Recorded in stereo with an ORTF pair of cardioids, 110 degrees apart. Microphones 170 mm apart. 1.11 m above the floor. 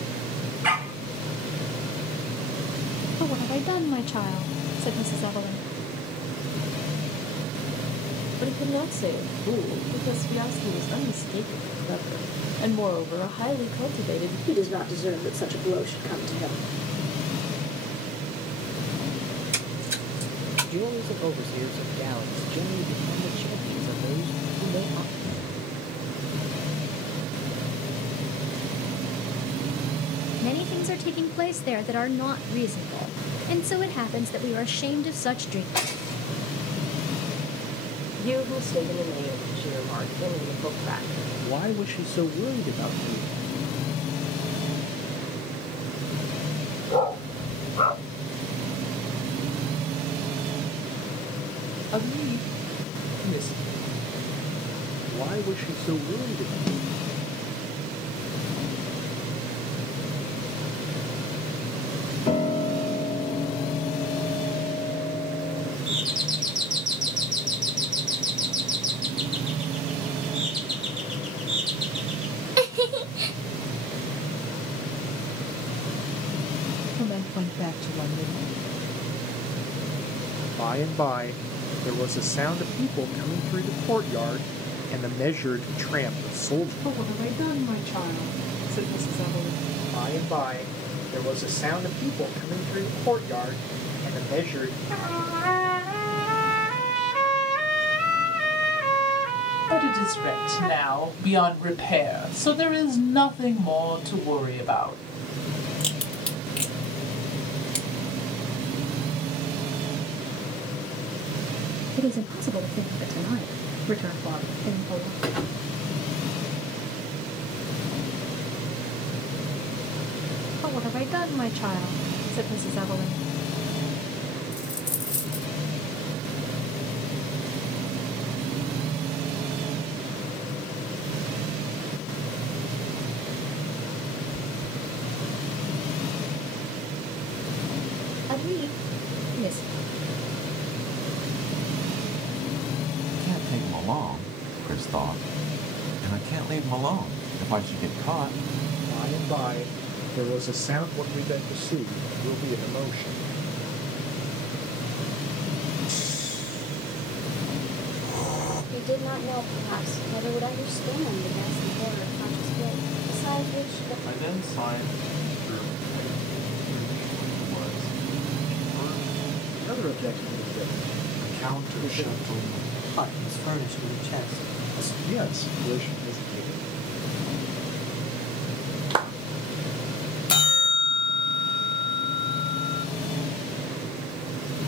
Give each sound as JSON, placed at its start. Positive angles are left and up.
{"t": 0.6, "sound": "a dog barking", "azimuth_deg": -15, "distance_m": 2.0}
{"t": 3.2, "sound": "a woman speaking", "azimuth_deg": 35, "distance_m": 0.6}
{"t": 8.4, "sound": "a woman speaking", "azimuth_deg": 35, "distance_m": 0.9}
{"t": 14.5, "sound": "a woman speaking", "azimuth_deg": 25, "distance_m": 2.0}
{"t": 19.3, "sound": "a splash", "azimuth_deg": -15, "distance_m": 1.1}
{"t": 20.7, "sound": "a man speaking", "azimuth_deg": -35, "distance_m": 0.5}
{"t": 25.2, "sound": "an explosion", "azimuth_deg": 35, "distance_m": 1.1}
{"t": 30.4, "sound": "a woman speaking", "azimuth_deg": 70, "distance_m": 0.5}
{"t": 35.7, "sound": "breaking glass", "azimuth_deg": 25, "distance_m": 2.5}
{"t": 38.2, "sound": "a woman speaking", "azimuth_deg": 5, "distance_m": 1.4}
{"t": 41.4, "sound": "a woman speaking", "azimuth_deg": 45, "distance_m": 0.7}
{"t": 46.9, "sound": "a dog barking", "azimuth_deg": 30, "distance_m": 2.5}
{"t": 51.9, "sound": "a woman speaking", "azimuth_deg": 30, "distance_m": 1.0}
{"t": 55.1, "sound": "a woman speaking", "azimuth_deg": 5, "distance_m": 0.7}
{"t": 56.7, "sound": "a snare drum", "azimuth_deg": 5, "distance_m": 0.5}
{"t": 62.3, "sound": "a piano", "azimuth_deg": 35, "distance_m": 0.8}
{"t": 65.9, "sound": "a doorbell", "azimuth_deg": -5, "distance_m": 1.9}
{"t": 72.6, "sound": "a giggle", "azimuth_deg": -20, "distance_m": 0.7}
{"t": 77.0, "sound": "a woman speaking", "azimuth_deg": 25, "distance_m": 0.7}
{"t": 80.6, "sound": "a man speaking", "azimuth_deg": 15, "distance_m": 0.6}
{"t": 86.8, "sound": "a woman speaking", "azimuth_deg": 25, "distance_m": 1.8}
{"t": 89.9, "sound": "a man speaking", "azimuth_deg": 10, "distance_m": 2.0}
{"t": 94.9, "sound": "a trumpet", "azimuth_deg": -5, "distance_m": 2.0}
{"t": 99.7, "sound": "a woman speaking", "azimuth_deg": 30, "distance_m": 2.5}
{"t": 105.8, "sound": "a crack", "azimuth_deg": 5, "distance_m": 1.9}
{"t": 112.0, "sound": "a woman speaking", "azimuth_deg": -25, "distance_m": 1.3}
{"t": 115.2, "sound": "a thud", "azimuth_deg": -5, "distance_m": 1.5}
{"t": 120.6, "sound": "a woman speaking", "azimuth_deg": -10, "distance_m": 1.1}
{"t": 124.5, "sound": "a dropped coin", "azimuth_deg": 30, "distance_m": 2.5}
{"t": 134.3, "sound": "chewing", "azimuth_deg": 35, "distance_m": 1.9}
{"t": 138.3, "sound": "a woman speaking", "azimuth_deg": -30, "distance_m": 0.7}
{"t": 143.1, "sound": "a man speaking", "azimuth_deg": -20, "distance_m": 1.0}
{"t": 148.9, "sound": "a man speaking", "azimuth_deg": -20, "distance_m": 1.6}
{"t": 151.0, "sound": "a man speaking", "azimuth_deg": -30, "distance_m": 0.6}
{"t": 155.9, "sound": "snoring", "azimuth_deg": 50, "distance_m": 1.5}
{"t": 158.7, "sound": "a woman speaking", "azimuth_deg": 25, "distance_m": 2.0}
{"t": 164.1, "sound": "a man speaking", "azimuth_deg": 30, "distance_m": 2.5}
{"t": 169.6, "sound": "a man speaking", "azimuth_deg": -10, "distance_m": 1.8}
{"t": 171.1, "sound": "a man speaking", "azimuth_deg": -5, "distance_m": 2.0}
{"t": 172.7, "sound": "a man speaking", "azimuth_deg": 30, "distance_m": 2.5}
{"t": 175.0, "sound": "a man speaking", "azimuth_deg": 45, "distance_m": 1.9}
{"t": 178.9, "sound": "a clap", "azimuth_deg": -30, "distance_m": 0.6}
{"t": 180.3, "sound": "a bell", "azimuth_deg": 30, "distance_m": 0.9}